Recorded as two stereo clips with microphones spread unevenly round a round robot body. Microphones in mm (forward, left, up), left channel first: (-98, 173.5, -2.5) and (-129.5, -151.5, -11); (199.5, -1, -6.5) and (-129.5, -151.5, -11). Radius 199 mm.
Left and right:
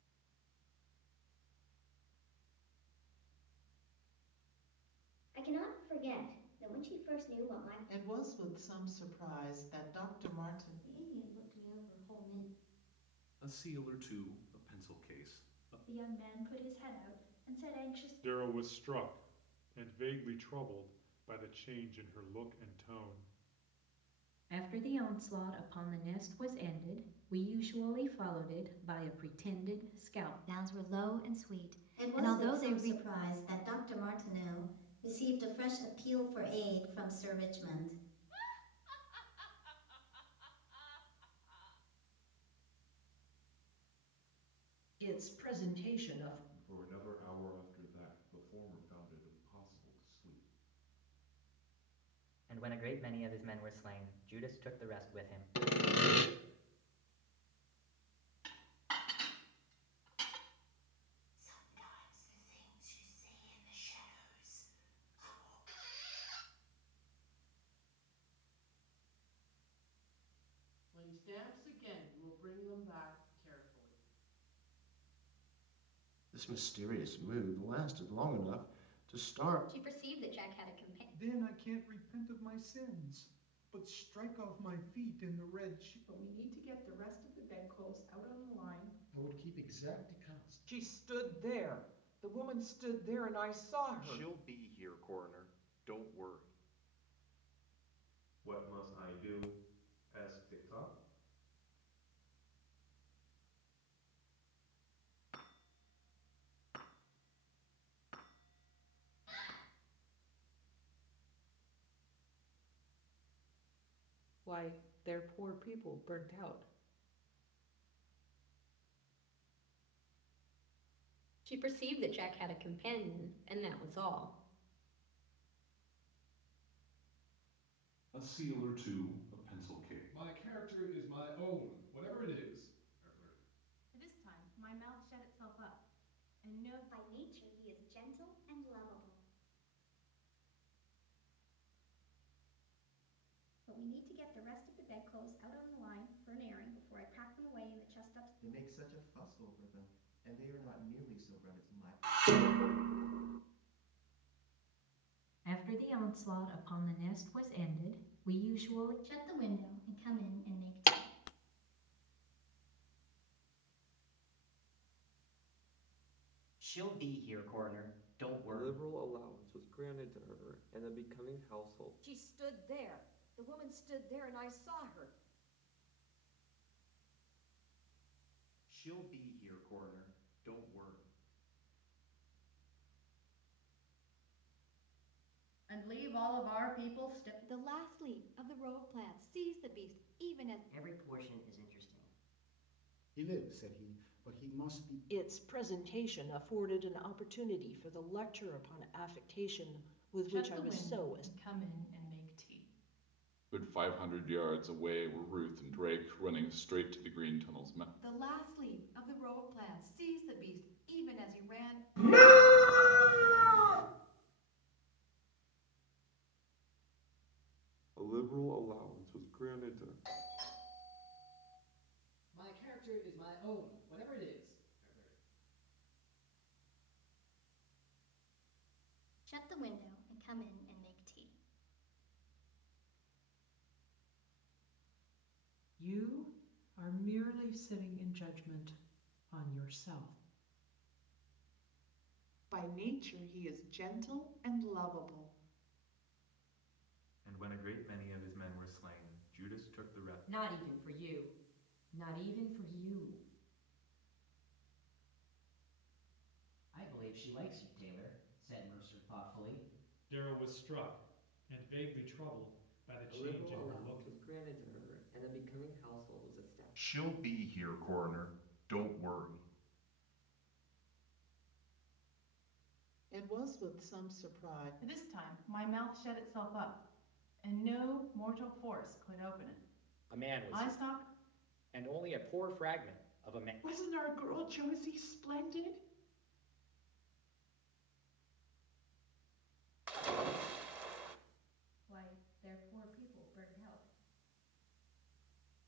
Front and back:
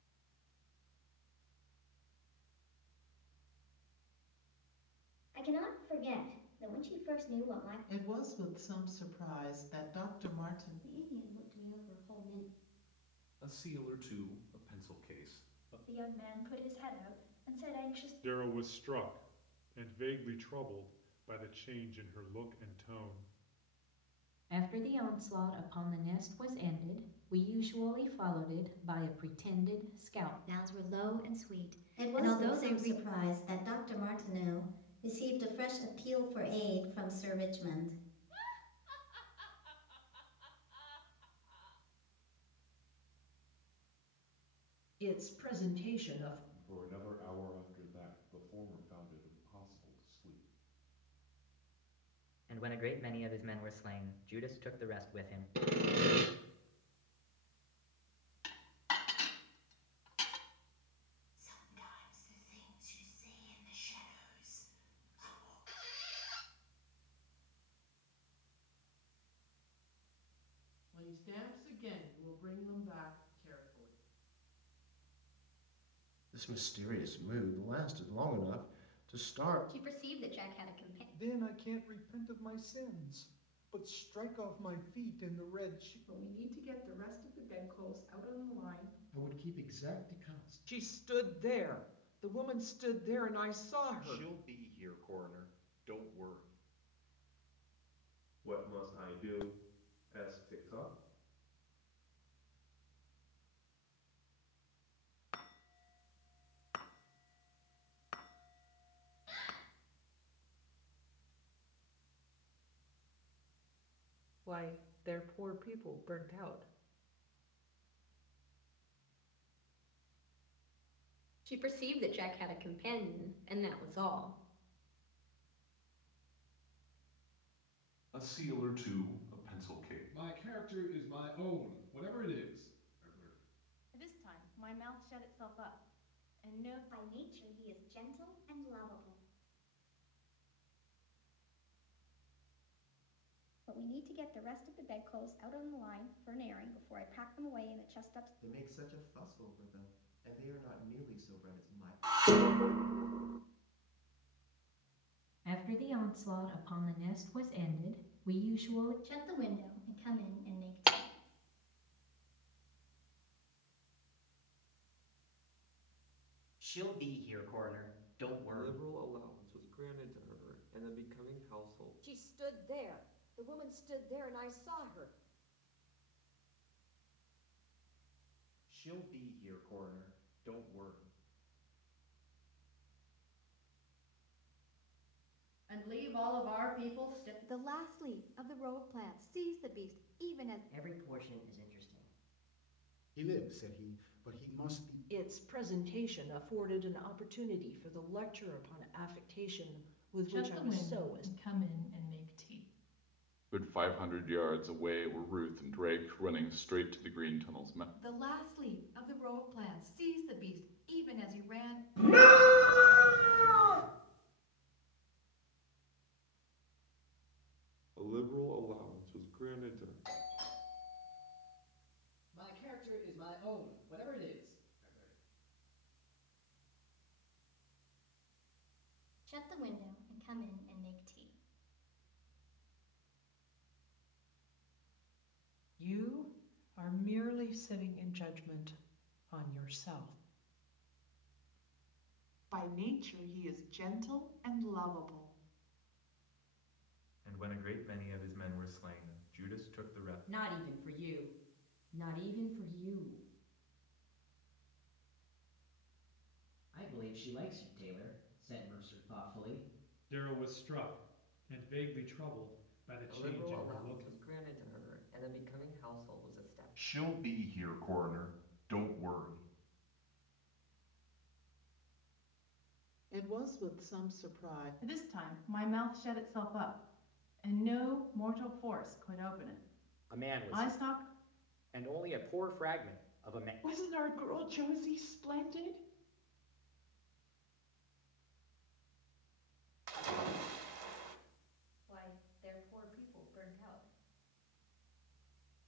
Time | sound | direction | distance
5.3 | a woman speaking | 60° left | 6 m
7.9 | a woman speaking | 75° left | 2.5 m
10.8 | a woman speaking | 85° left | 1.9 m
13.4 | a man speaking | 100° left | 1.0 m
15.9 | a woman speaking | 45° left | 3 m
18.2 | a man speaking | 120° right | 0.8 m
24.5 | a woman speaking | 90° right | 1.6 m
30.5 | a woman speaking | 95° right | 1.4 m
32.0 | a woman speaking | 55° left | 5 m
38.3 | a giggle | 95° left | 1.9 m
45.0 | a woman speaking | 85° left | 6 m
46.5 | a man speaking | 105° left | 2.5 m
52.5 | a man speaking | 5° right | 1.0 m
55.5 | sawing | 135° left | 0.8 m
58.4 | dishes clattering | straight ahead | 1.6 m
61.4 | whispering | 75° left | 3 m
65.7 | a squeak | 35° left | 2 m
70.9 | a woman speaking | 65° left | 3 m
76.3 | a man speaking | 115° right | 1.3 m
79.7 | a woman speaking | 80° left | 2.5 m
81.1 | a man speaking | 45° right | 1.6 m
86.1 | a woman speaking | 75° left | 4.5 m
89.1 | a man speaking | 95° left | 4.5 m
90.7 | a woman speaking | 10° right | 1.2 m
94.0 | a man speaking | 165° left | 0.9 m
98.4 | a man speaking | 85° left | 3.5 m
105.3 | a chime | 15° left | 1.0 m
109.3 | a bird | 65° left | 4 m
114.5 | a woman speaking | 130° left | 0.7 m
121.5 | a woman speaking | 130° right | 1.5 m
128.1 | a man speaking | 20° left | 2 m
130.1 | a man speaking | 90° left | 5.5 m
133.9 | a woman speaking | 35° left | 2 m
136.9 | a woman speaking | 60° left | 6 m
143.7 | a woman speaking | 25° left | 1.8 m
148.4 | a man speaking | 45° left | 4 m
152.0 | dishes clattering | 85° right | 0.6 m
155.4 | a woman speaking | 105° left | 3 m
159.0 | a woman speaking | 80° left | 5.5 m
160.9 | a clap | 120° left | 0.6 m
166.6 | a man speaking | 80° left | 3 m
168.5 | a man speaking | 175° left | 0.9 m
172.0 | a woman speaking | 90° right | 1.2 m
178.7 | a man speaking | 95° left | 1.2 m
185.7 | a woman speaking | 135° left | 1.7 m
187.4 | a woman speaking | 90° right | 0.8 m
190.7 | a man speaking | 95° left | 4 m
193.2 | a man speaking | 40° left | 1.2 m
195.1 | a woman speaking | 145° left | 1.0 m
200.3 | a woman speaking | 70° left | 3 m
203.5 | a man speaking | 80° right | 0.9 m
207.9 | a woman speaking | 75° left | 3 m
212.0 | a scream | 100° left | 2 m
218.0 | a man speaking | 155° right | 1.0 m
220.1 | a doorbell | 75° left | 3.5 m
222.3 | a man speaking | 80° left | 6 m
229.3 | a woman speaking | 135° left | 1.3 m
235.8 | a woman speaking | 35° left | 1.6 m
242.5 | a woman speaking | 150° right | 1.6 m
247.2 | a man speaking | 60° left | 1.7 m
250.3 | a woman speaking | 100° left | 3 m
256.7 | a man speaking | 85° left | 5 m
260.1 | a man speaking | 95° left | 4.5 m
263.1 | a man speaking | 25° left | 2.5 m
266.8 | a man speaking | 110° left | 2 m
273.1 | a woman speaking | 80° right | 1.1 m
274.8 | a woman speaking | 60° left | 2.5 m
280.1 | a man speaking | 90° right | 1.1 m
283.6 | a woman speaking | 95° left | 1.5 m
289.9 | a splash | straight behind | 1.3 m
291.9 | a woman speaking | 45° left | 3 m